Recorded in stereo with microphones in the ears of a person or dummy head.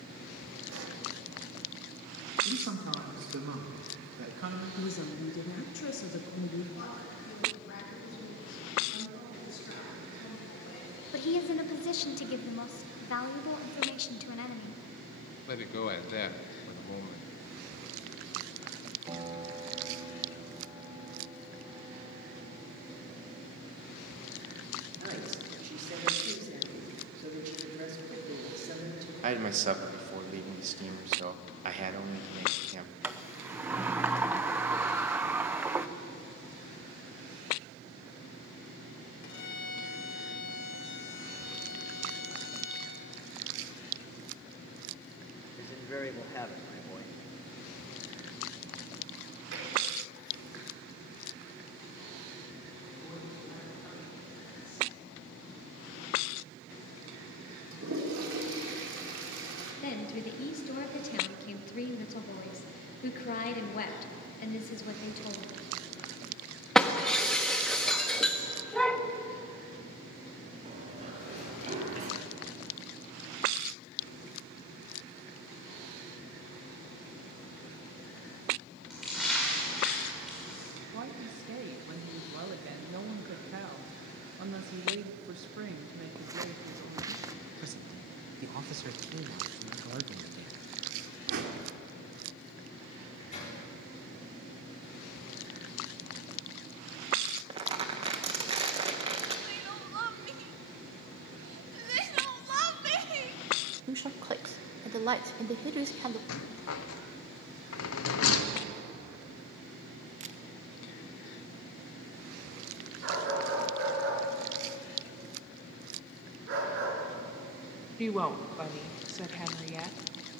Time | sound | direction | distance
0.7 | a pop | 80° right | 3 m
2.5 | a man speaking | 75° right (ahead or behind) | 2 m
4.8 | a woman speaking | 70° left (ahead or behind) | 1.3 m
6.8 | a woman speaking | 70° left (ahead or behind) | 8 m
11.1 | a woman speaking | 70° left (ahead or behind) | 1.4 m
15.5 | a man speaking | 50° left (ahead or behind) | 1.0 m
19.1 | a piano | 25° right (ahead or behind) | 1.5 m
24.9 | a woman speaking | 50° right (ahead or behind) | 5 m
29.2 | a man speaking | 45° right (ahead or behind) | 1.4 m
33.0 | a sliding door | 10° right (ahead or behind) | 0.8 m
39.2 | a violin | 65° left (ahead or behind) | 3 m
45.6 | a man speaking | 15° left (ahead or behind) | 1.3 m
49.1 | chewing | 70° right (ahead or behind) | 5 m
52.9 | a man speaking | 10° left (ahead or behind) | 5.5 m
57.7 | a toilet flushing | 75° right (ahead or behind) | 4.5 m
59.8 | a woman speaking | 45° left (ahead or behind) | 2.5 m
66.8 | breaking glass | centre (ahead or behind) | 1.5 m
70.7 | running footsteps | 40° right (ahead or behind) | 6 m
78.9 | a splash | 5° right (ahead or behind) | 5.5 m
80.9 | a woman speaking | 65° right (ahead or behind) | 1.1 m
86.2 | scissors | 15° right (ahead or behind) | 0.8 m
87.6 | a man speaking | 55° right (ahead or behind) | 0.9 m
91.3 | a whoosh | 55° right (ahead or behind) | 2.0 m
92.9 | a microwave | 40° left (ahead or behind) | 4 m
97.3 | crumpling | 35° right (ahead or behind) | 1.6 m
99.5 | crying | 80° right | 0.6 m
103.9 | a woman speaking | 30° right (ahead or behind) | 0.8 m
106.3 | a rattle | 75° left (ahead or behind) | 0.9 m
110.2 | a camera shutter | 35° right (ahead or behind) | 0.5 m
113.0 | a dog barking | 65° right (ahead or behind) | 5.5 m
118.0 | a woman speaking | centre (ahead or behind) | 1.5 m